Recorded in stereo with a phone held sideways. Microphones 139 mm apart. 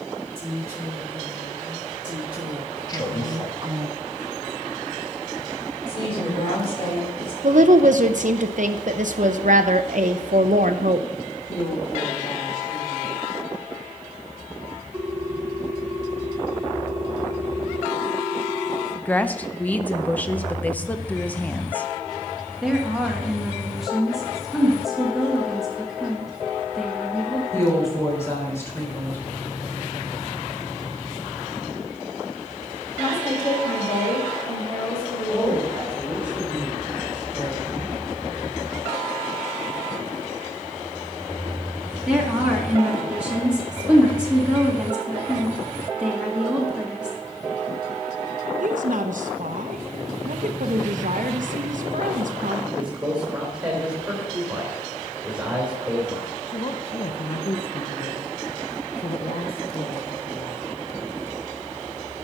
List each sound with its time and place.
0.3 s a woman speaking: 35° right (ahead or behind), 2 m; by 3.9 s 30° right (ahead or behind), 0.5 m
2.9 s a man speaking: 30° left (ahead or behind), 1.6 m
5.9 s a woman speaking: 35° left (ahead or behind), 6 m
7.4 s a woman speaking: 65° right (ahead or behind), 0.6 m
11.5 s a woman speaking: 20° left (ahead or behind), 1.5 m
14.9 s a ringtone: 15° right (ahead or behind), 1.1 m
19.0 s a woman speaking: 10° left (ahead or behind), 0.7 m
22.6 s a woman speaking: centre (ahead or behind), 1.5 m
27.5 s a woman speaking: 20° left (ahead or behind), 3.5 m
33.0 s a woman speaking: 30° left (ahead or behind), 5.5 m
35.3 s a woman speaking: 10° right (ahead or behind), 5 m
42.1 s a woman speaking: 10° right (ahead or behind), 1.7 m
48.6 s a woman speaking: 65° right (ahead or behind), 0.7 m
52.8 s a man speaking: 10° right (ahead or behind), 3.5 m
56.5 s a woman speaking: 40° left (ahead or behind), 0.7 m